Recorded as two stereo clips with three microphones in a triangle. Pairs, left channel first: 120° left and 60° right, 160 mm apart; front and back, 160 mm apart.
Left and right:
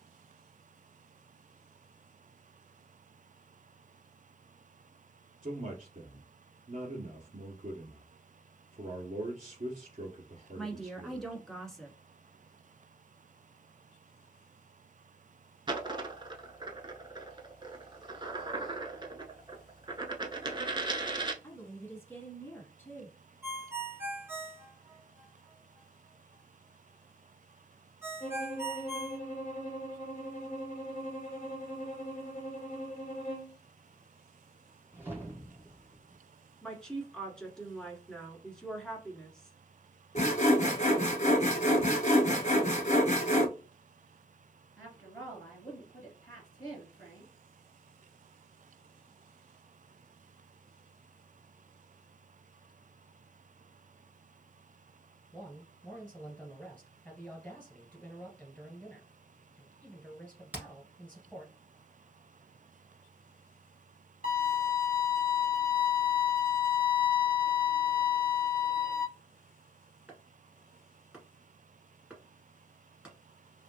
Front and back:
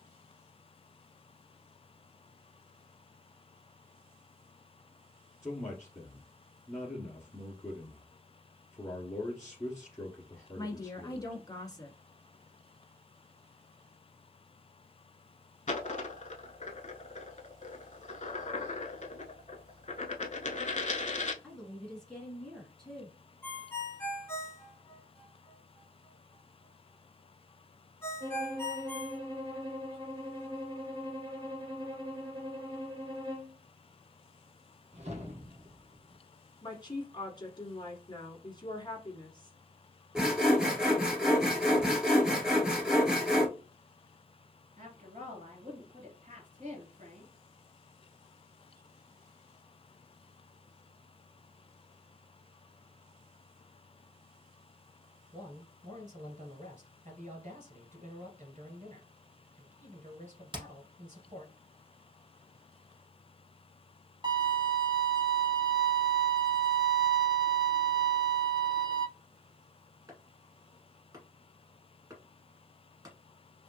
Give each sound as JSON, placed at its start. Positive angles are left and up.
{"t": 5.4, "sound": "a man speaking", "azimuth_deg": -65, "distance_m": 1.3}
{"t": 10.6, "sound": "a woman speaking", "azimuth_deg": 35, "distance_m": 1.1}
{"t": 15.7, "sound": "a dropped coin", "azimuth_deg": -10, "distance_m": 0.6}
{"t": 21.4, "sound": "a woman speaking", "azimuth_deg": 80, "distance_m": 1.2}
{"t": 23.4, "sound": "a ringtone", "azimuth_deg": -25, "distance_m": 1.0}
{"t": 28.2, "sound": "a violin", "azimuth_deg": 130, "distance_m": 2.0}
{"t": 34.9, "sound": "a whoosh", "azimuth_deg": -135, "distance_m": 0.9}
{"t": 36.6, "sound": "a woman speaking", "azimuth_deg": 35, "distance_m": 1.2}
{"t": 40.1, "sound": "sawing", "azimuth_deg": 95, "distance_m": 1.0}
{"t": 44.8, "sound": "a woman speaking", "azimuth_deg": -170, "distance_m": 2.0}
{"t": 55.3, "sound": "a man speaking", "azimuth_deg": -160, "distance_m": 1.8}
{"t": 60.5, "sound": "hammering", "azimuth_deg": -135, "distance_m": 1.1}
{"t": 64.2, "sound": "a violin", "azimuth_deg": 125, "distance_m": 0.6}
{"t": 70.1, "sound": "chopping", "azimuth_deg": -140, "distance_m": 1.5}